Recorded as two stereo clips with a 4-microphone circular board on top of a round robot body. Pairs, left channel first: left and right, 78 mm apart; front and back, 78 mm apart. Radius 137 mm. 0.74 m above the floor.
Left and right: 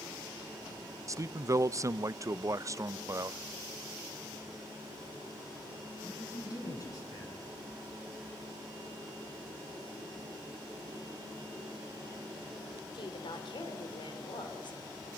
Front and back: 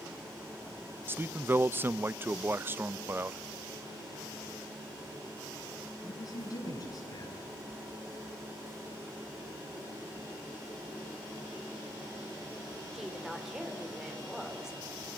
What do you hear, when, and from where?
1.1 s a man speaking: 125° right, 0.5 m
6.0 s a man speaking: 45° left, 9.5 m
12.9 s a woman speaking: 95° left, 3.5 m